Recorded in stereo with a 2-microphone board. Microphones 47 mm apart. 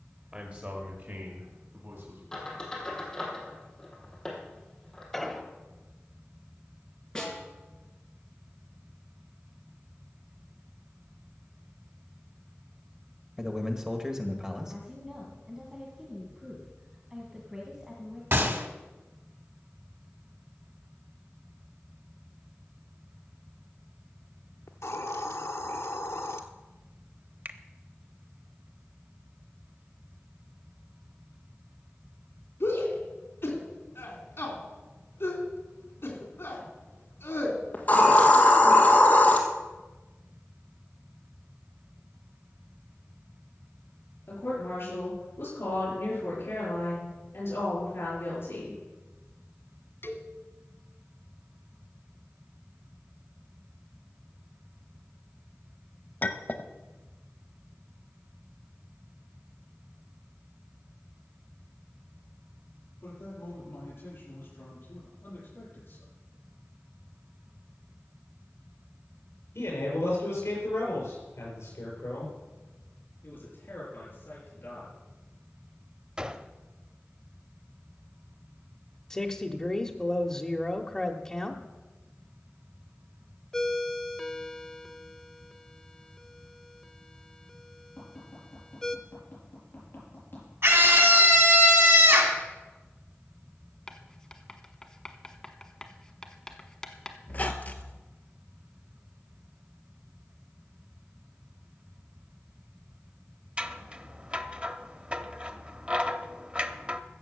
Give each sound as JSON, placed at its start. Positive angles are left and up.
{"t": 0.3, "sound": "a man speaking", "side_deg": -25, "distance_m": 1.5}
{"t": 2.3, "sound": "a squeak", "side_deg": 15, "distance_m": 3.0}
{"t": 5.1, "sound": "an explosion", "side_deg": 5, "distance_m": 1.4}
{"t": 7.2, "sound": "a snare drum", "side_deg": 15, "distance_m": 5.5}
{"t": 13.4, "sound": "a man speaking", "side_deg": -15, "distance_m": 1.6}
{"t": 14.7, "sound": "a woman speaking", "side_deg": -15, "distance_m": 2.0}
{"t": 18.3, "sound": "a gunshot", "side_deg": -55, "distance_m": 1.1}
{"t": 24.7, "sound": "a hiss", "side_deg": 80, "distance_m": 1.1}
{"t": 27.4, "sound": "a finger snap", "side_deg": -40, "distance_m": 0.9}
{"t": 32.6, "sound": "a shout", "side_deg": 60, "distance_m": 4.0}
{"t": 37.7, "sound": "a hiss", "side_deg": 40, "distance_m": 2.5}
{"t": 44.3, "sound": "a woman speaking", "side_deg": 55, "distance_m": 7.5}
{"t": 50.0, "sound": "a cowbell", "side_deg": 55, "distance_m": 1.4}
{"t": 56.2, "sound": "a clink", "side_deg": 40, "distance_m": 0.9}
{"t": 63.0, "sound": "a man speaking", "side_deg": 55, "distance_m": 8.5}
{"t": 69.5, "sound": "a man speaking", "side_deg": 70, "distance_m": 6.5}
{"t": 73.2, "sound": "a man speaking", "side_deg": 50, "distance_m": 6.5}
{"t": 76.2, "sound": "a gunshot", "side_deg": -20, "distance_m": 0.6}
{"t": 79.1, "sound": "a man speaking", "side_deg": 10, "distance_m": 1.0}
{"t": 83.5, "sound": "a ringtone", "side_deg": 10, "distance_m": 0.8}
{"t": 88.0, "sound": "tapping", "side_deg": 45, "distance_m": 6.5}
{"t": 90.6, "sound": "a scream", "side_deg": -65, "distance_m": 2.5}
{"t": 93.9, "sound": "writing", "side_deg": 15, "distance_m": 1.1}
{"t": 97.3, "sound": "a squeak", "side_deg": 40, "distance_m": 1.1}
{"t": 103.6, "sound": "scissors", "side_deg": -30, "distance_m": 0.7}